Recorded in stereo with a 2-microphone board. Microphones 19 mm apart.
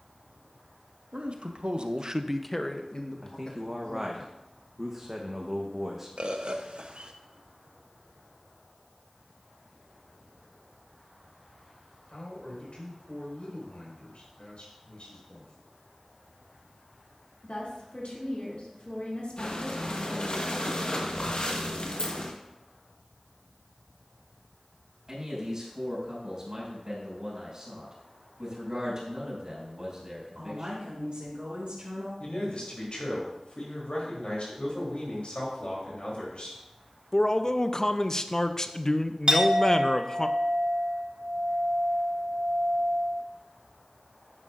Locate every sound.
1.1 s a man speaking: 80° right, 1.5 m; by 4.2 s 60° left (ahead or behind), 2.5 m
3.2 s a man speaking: 20° right (ahead or behind), 1.0 m
6.2 s a bird: 70° right (ahead or behind), 0.9 m
12.1 s a man speaking: 80° left, 5 m
17.4 s a woman speaking: 85° left, 2.5 m
19.4 s breathing: 65° left (ahead or behind), 1.4 m
22.0 s keys jangling: 55° left (ahead or behind), 3.5 m
25.1 s a man speaking: 35° right (ahead or behind), 5.5 m
30.4 s a woman speaking: 55° right (ahead or behind), 4 m
32.2 s a man speaking: 70° left (ahead or behind), 3.5 m
37.1 s a man speaking: 30° left (ahead or behind), 0.6 m
39.3 s a clink: 50° right (ahead or behind), 1.4 m